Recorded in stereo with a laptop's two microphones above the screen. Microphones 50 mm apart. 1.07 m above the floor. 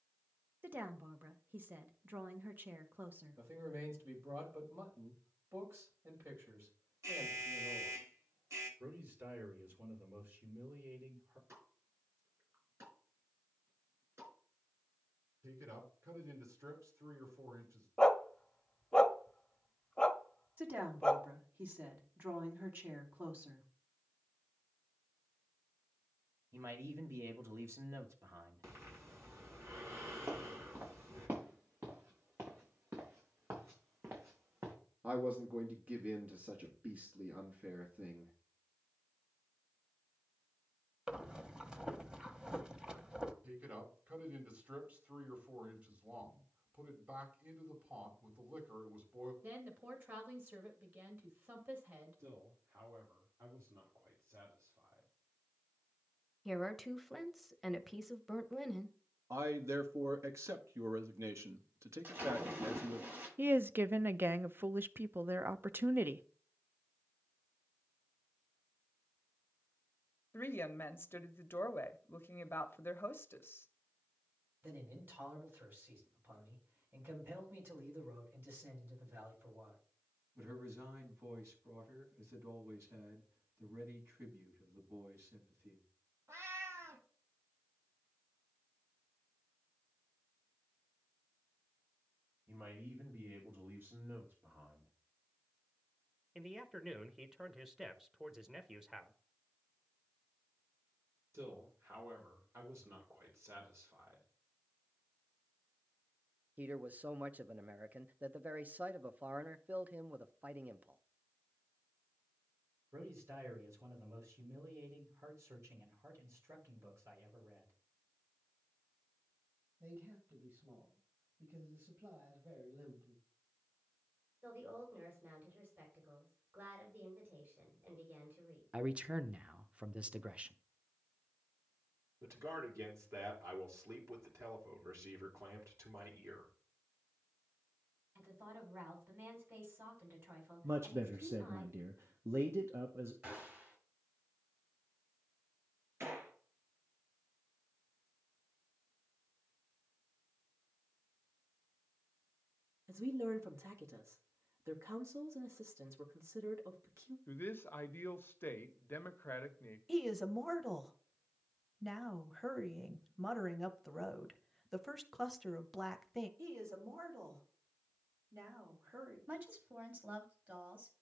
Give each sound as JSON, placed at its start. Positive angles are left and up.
{"t": 0.6, "sound": "a woman speaking", "side_deg": -40, "distance_m": 1.3}
{"t": 3.4, "sound": "a man speaking", "side_deg": -60, "distance_m": 4.5}
{"t": 7.0, "sound": "an alarm", "side_deg": -85, "distance_m": 1.9}
{"t": 8.8, "sound": "a man speaking", "side_deg": -45, "distance_m": 4.0}
{"t": 11.5, "sound": "a pop", "side_deg": -65, "distance_m": 5.0}
{"t": 15.4, "sound": "a man speaking", "side_deg": -85, "distance_m": 3.5}
{"t": 18.0, "sound": "a dog barking", "side_deg": 15, "distance_m": 0.7}
{"t": 20.6, "sound": "a woman speaking", "side_deg": -40, "distance_m": 3.0}
{"t": 26.5, "sound": "a man speaking", "side_deg": -65, "distance_m": 1.5}
{"t": 28.6, "sound": "breathing", "side_deg": -75, "distance_m": 6.5}
{"t": 30.3, "sound": "footsteps", "side_deg": -55, "distance_m": 6.0}
{"t": 35.0, "sound": "a man speaking", "side_deg": -35, "distance_m": 2.0}
{"t": 41.1, "sound": "breathing", "side_deg": -20, "distance_m": 1.1}
{"t": 43.4, "sound": "a man speaking", "side_deg": -35, "distance_m": 3.5}
{"t": 49.4, "sound": "a woman speaking", "side_deg": -40, "distance_m": 1.9}
{"t": 52.2, "sound": "a man speaking", "side_deg": -85, "distance_m": 2.5}
{"t": 56.5, "sound": "a woman speaking", "side_deg": 0, "distance_m": 0.7}
{"t": 59.3, "sound": "a man speaking", "side_deg": -70, "distance_m": 1.3}
{"t": 62.0, "sound": "a splash", "side_deg": -45, "distance_m": 7.0}
{"t": 63.4, "sound": "a woman speaking", "side_deg": -45, "distance_m": 0.5}
{"t": 70.3, "sound": "a woman speaking", "side_deg": 45, "distance_m": 1.1}
{"t": 74.6, "sound": "a man speaking", "side_deg": -50, "distance_m": 6.5}
{"t": 80.3, "sound": "a man speaking", "side_deg": -70, "distance_m": 6.5}
{"t": 86.3, "sound": "a cat meowing", "side_deg": -65, "distance_m": 1.8}
{"t": 92.5, "sound": "a man speaking", "side_deg": -45, "distance_m": 2.0}
{"t": 96.3, "sound": "a man speaking", "side_deg": -10, "distance_m": 0.6}
{"t": 101.3, "sound": "a man speaking", "side_deg": -65, "distance_m": 3.5}
{"t": 106.6, "sound": "a man speaking", "side_deg": -35, "distance_m": 0.7}
{"t": 112.9, "sound": "a man speaking", "side_deg": -70, "distance_m": 4.5}
{"t": 119.8, "sound": "a man speaking", "side_deg": -45, "distance_m": 6.0}
{"t": 124.4, "sound": "a woman speaking", "side_deg": -45, "distance_m": 4.0}
{"t": 128.7, "sound": "a man speaking", "side_deg": -25, "distance_m": 0.6}
{"t": 132.2, "sound": "a man speaking", "side_deg": -75, "distance_m": 3.5}
{"t": 138.2, "sound": "a woman speaking", "side_deg": -50, "distance_m": 7.0}
{"t": 140.6, "sound": "a man speaking", "side_deg": -60, "distance_m": 0.8}
{"t": 143.2, "sound": "a gunshot", "side_deg": -45, "distance_m": 3.0}
{"t": 146.0, "sound": "a gunshot", "side_deg": -55, "distance_m": 3.5}
{"t": 152.9, "sound": "a woman speaking", "side_deg": -70, "distance_m": 1.8}
{"t": 157.3, "sound": "a man speaking", "side_deg": 45, "distance_m": 1.0}
{"t": 159.9, "sound": "a woman speaking", "side_deg": 0, "distance_m": 0.8}
{"t": 166.4, "sound": "a woman speaking", "side_deg": -80, "distance_m": 4.0}
{"t": 169.3, "sound": "a woman speaking", "side_deg": -35, "distance_m": 1.7}